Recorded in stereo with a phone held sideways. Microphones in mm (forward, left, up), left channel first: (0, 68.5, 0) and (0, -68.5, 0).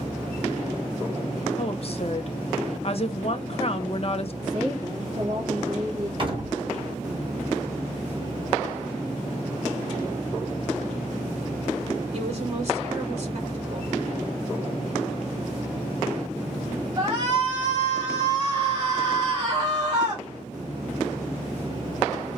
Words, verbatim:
How absurd. As if one crown were not as valuable. A lot of gravy. It was the most terrible spectacle. Ah!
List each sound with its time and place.
1.6 s a woman speaking: 45° left (ahead or behind), 0.9 m
4.4 s a woman speaking: 50° right (ahead or behind), 2.5 m
6.2 s a door slam: 40° right (ahead or behind), 1.9 m
12.1 s a woman speaking: 50° right (ahead or behind), 3 m
17.0 s a shout: 40° right (ahead or behind), 2.5 m